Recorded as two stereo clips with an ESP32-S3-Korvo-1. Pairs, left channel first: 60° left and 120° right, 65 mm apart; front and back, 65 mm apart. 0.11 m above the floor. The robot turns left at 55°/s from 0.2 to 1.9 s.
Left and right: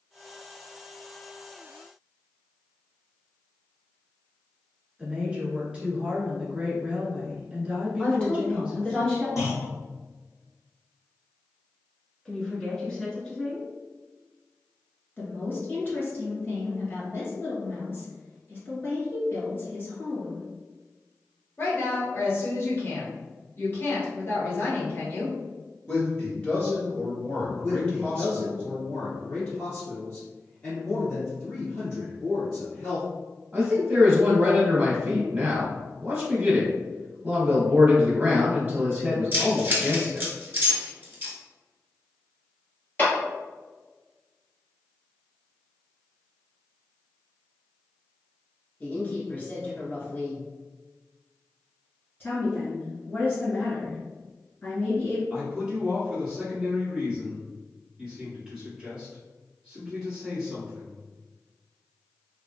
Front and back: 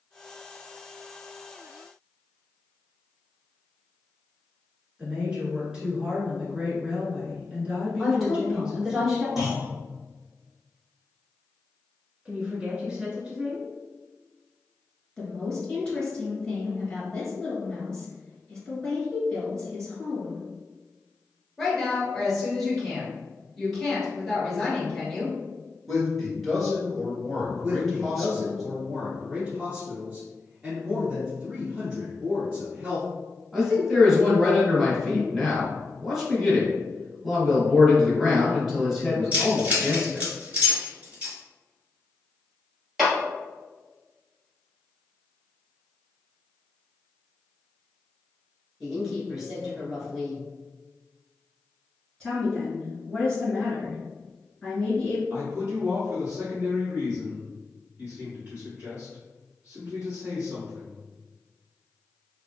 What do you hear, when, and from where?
5.0 s a woman speaking: 140° right, 1.2 m
8.0 s a woman speaking: 105° left, 1.1 m
9.4 s a clunk: 95° left, 1.3 m
12.2 s a woman speaking: 130° left, 1.1 m
15.2 s a woman speaking: 65° left, 1.5 m
21.6 s a woman speaking: 85° left, 1.6 m
25.9 s a man speaking: 90° left, 1.5 m
27.6 s a man speaking: 110° left, 1.8 m
33.5 s a man speaking: 100° right, 1.2 m
39.3 s keys jangling: 140° right, 1.3 m
43.0 s a clap: 95° left, 1.4 m
48.8 s a woman speaking: 90° left, 1.1 m
52.2 s a woman speaking: 60° left, 1.5 m
55.3 s a man speaking: 170° left, 1.3 m